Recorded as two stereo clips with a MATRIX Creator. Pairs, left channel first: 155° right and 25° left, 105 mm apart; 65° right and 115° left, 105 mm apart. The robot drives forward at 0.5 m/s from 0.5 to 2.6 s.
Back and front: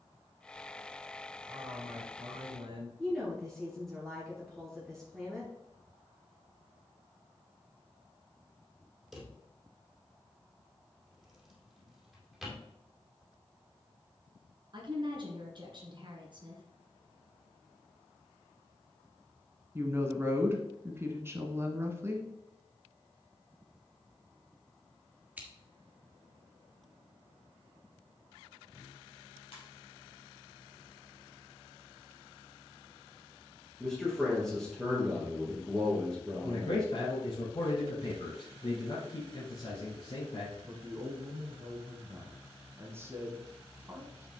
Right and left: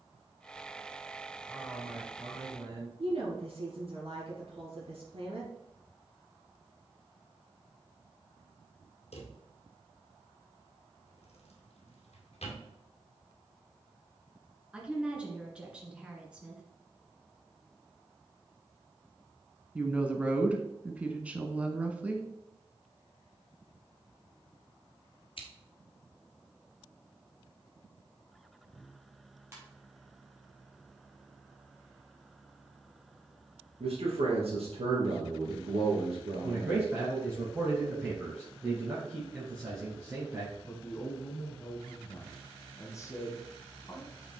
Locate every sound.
1.4 s a man speaking: 55° left, 3 m; by 2.9 s 65° left, 2.5 m
3.0 s a woman speaking: 120° left, 3 m
9.1 s a drawer: 65° right, 2 m
14.7 s a woman speaking: 35° left, 2 m
19.8 s a woman speaking: 55° left, 1.2 m
25.4 s scissors: 50° right, 1.9 m
29.5 s a ringtone: 175° left, 3 m
33.8 s a man speaking: 115° left, 3.5 m
36.4 s a man speaking: 175° left, 3.5 m
40.6 s a man speaking: 30° right, 1.5 m